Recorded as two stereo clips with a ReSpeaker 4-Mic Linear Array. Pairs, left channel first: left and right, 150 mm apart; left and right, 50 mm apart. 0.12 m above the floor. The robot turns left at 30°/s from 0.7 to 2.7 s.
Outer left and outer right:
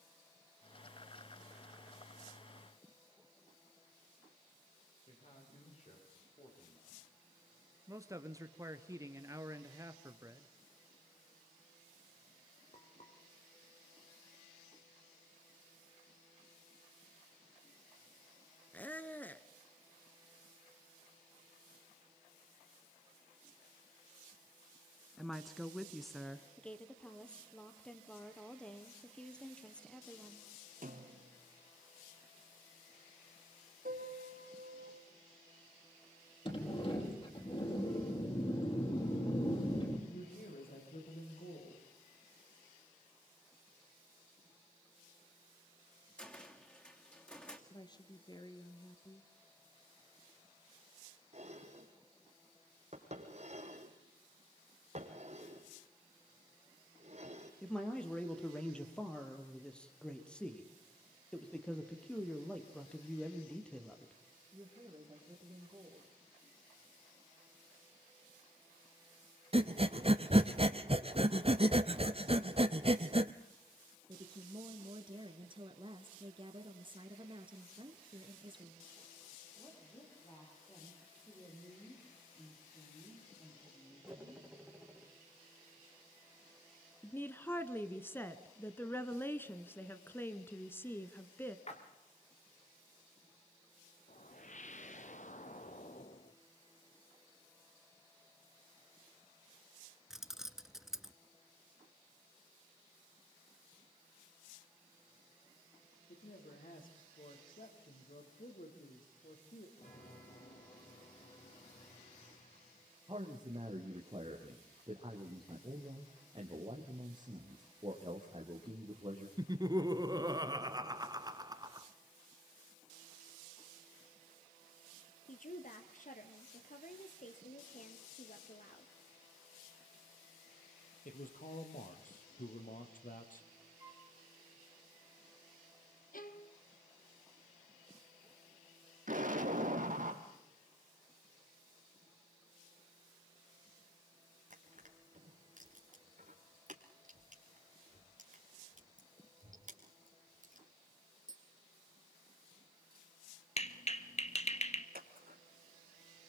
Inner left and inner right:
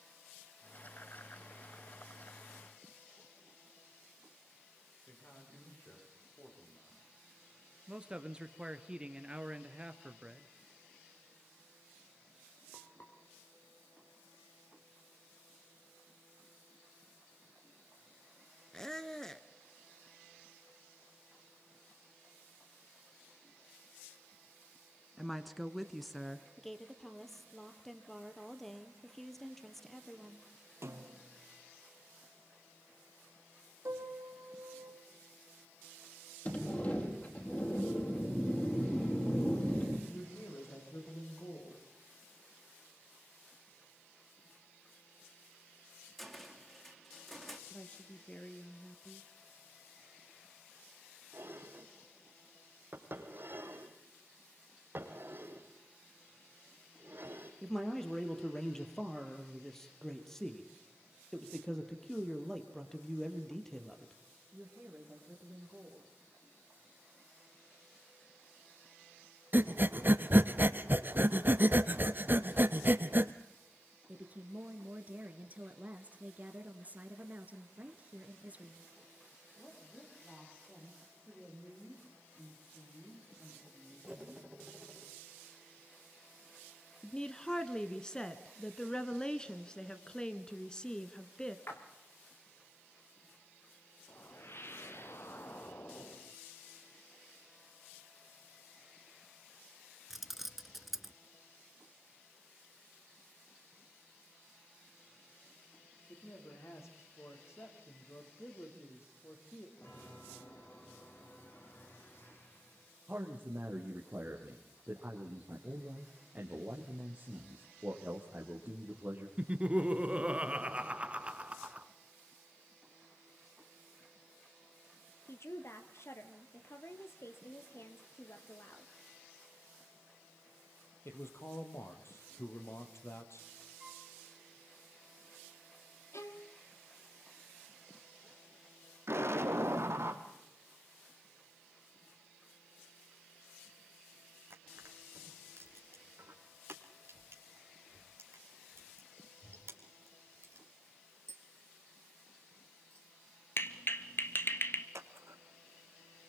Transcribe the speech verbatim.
Most ovens require heating an hour and a half for bread. Am I to go with you, sir? The gate of the palace, locked and barred all day, refused entrance to everyone. I should be very unhappy. If my eyes were able to range afar over this great sea, it was because a peculiar light brought to view every detail of it. Your hair is like rippling gold. They became more and more daring until at last they gathered on the side of a mountain right here in Israel. What is this last thing? To your knees and to you and It need hardly be said that the revelations they have claimed to receive have been It never asks for exceptions or privileges or fear. Pardon is the matter you require of me, that I will use my own life and the life among seas, or else I will do the pleasure. He drew back, shuddering, recovering his face in his hands, he wept aloud. It was Karl Marx who remarked that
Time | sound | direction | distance
5.1 | a man speaking | 45° left (ahead or behind) | 9.5 m
7.9 | a man speaking | 20° right (ahead or behind) | 1.6 m
12.7 | frying | 50° left (ahead or behind) | 5 m
18.7 | a squeak | 10° left (ahead or behind) | 1.1 m
25.2 | a woman speaking | centre (ahead or behind) | 1.2 m
26.6 | a woman speaking | 5° left (ahead or behind) | 2.5 m
30.8 | a snare drum | 65° right (ahead or behind) | 3 m
33.9 | a piano | 75° right (ahead or behind) | 5.5 m
36.5 | a sliding door | 35° left (ahead or behind) | 4.5 m
40.1 | a woman speaking | 80° left | 7.5 m
46.2 | a cupboard door | 5° left (ahead or behind) | 3 m
47.7 | a woman speaking | 30° left (ahead or behind) | 2.5 m
51.3 | dishes clattering | 45° right (ahead or behind) | 3.5 m
57.6 | a man speaking | 5° left (ahead or behind) | 3 m
64.5 | a woman speaking | 15° right (ahead or behind) | 5.5 m
69.5 | breathing | 40° right (ahead or behind) | 1.0 m
74.1 | a woman speaking | 35° right (ahead or behind) | 1.9 m
79.6 | a woman speaking | 30° left (ahead or behind) | 8 m
84.0 | cutlery clinking | 10° right (ahead or behind) | 4 m
87.0 | a woman speaking | 15° left (ahead or behind) | 1.2 m
91.7 | a splash | 45° left (ahead or behind) | 4 m
94.1 | a whoosh | 55° left (ahead or behind) | 1.1 m
100.1 | keys jangling | 5° right (ahead or behind) | 0.8 m
106.1 | a man speaking | 65° left (ahead or behind) | 6 m
109.8 | a chime | 50° left (ahead or behind) | 4 m
113.1 | a man speaking | 30° right (ahead or behind) | 3.5 m
119.4 | laughter | 25° right (ahead or behind) | 1.5 m
125.3 | a woman speaking | 60° left (ahead or behind) | 2.5 m
131.1 | a man speaking | 65° left (ahead or behind) | 3 m
133.8 | a flute | 20° right (ahead or behind) | 2 m
136.1 | a violin | 70° left (ahead or behind) | 1.4 m
139.1 | an explosion | 60° right (ahead or behind) | 2.5 m
144.5 | crushing | 55° right (ahead or behind) | 4 m
151.3 | tapping | 70° right (ahead or behind) | 3 m
153.6 | a clap | 50° left (ahead or behind) | 1.9 m
154.9 | scissors | 80° right | 3 m